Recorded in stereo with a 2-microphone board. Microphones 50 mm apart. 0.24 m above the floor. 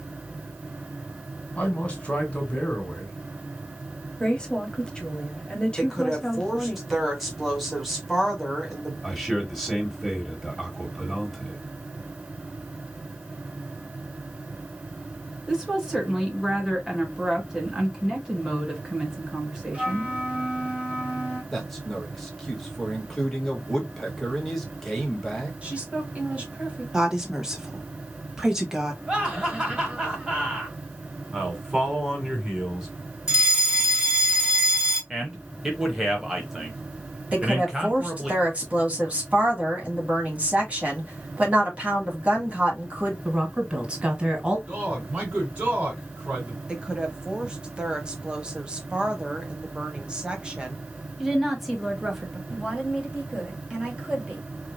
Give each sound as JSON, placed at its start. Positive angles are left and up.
{"t": 1.6, "sound": "a man speaking", "side_deg": 25, "distance_m": 2.0}
{"t": 4.2, "sound": "a woman speaking", "side_deg": 20, "distance_m": 1.0}
{"t": 5.8, "sound": "a woman speaking", "side_deg": -5, "distance_m": 1.9}
{"t": 9.0, "sound": "a man speaking", "side_deg": -5, "distance_m": 1.8}
{"t": 15.5, "sound": "a woman speaking", "side_deg": -10, "distance_m": 2.0}
{"t": 19.7, "sound": "a flute", "side_deg": -25, "distance_m": 2.0}
{"t": 21.5, "sound": "a man speaking", "side_deg": 5, "distance_m": 1.3}
{"t": 25.6, "sound": "a woman speaking", "side_deg": -25, "distance_m": 1.4}
{"t": 26.9, "sound": "a woman speaking", "side_deg": -10, "distance_m": 1.3}
{"t": 29.1, "sound": "laughter", "side_deg": -15, "distance_m": 1.6}
{"t": 31.3, "sound": "a man speaking", "side_deg": -10, "distance_m": 2.5}
{"t": 33.3, "sound": "a fire alarm", "side_deg": -15, "distance_m": 1.9}
{"t": 35.1, "sound": "a man speaking", "side_deg": -5, "distance_m": 1.0}
{"t": 37.3, "sound": "a woman speaking", "side_deg": -30, "distance_m": 1.9}
{"t": 43.2, "sound": "a woman speaking", "side_deg": -20, "distance_m": 2.0}
{"t": 44.7, "sound": "a man speaking", "side_deg": -25, "distance_m": 3.0}
{"t": 46.7, "sound": "a woman speaking", "side_deg": -20, "distance_m": 1.0}
{"t": 51.2, "sound": "a woman speaking", "side_deg": -5, "distance_m": 1.2}
{"t": 52.5, "sound": "a woman speaking", "side_deg": -20, "distance_m": 1.6}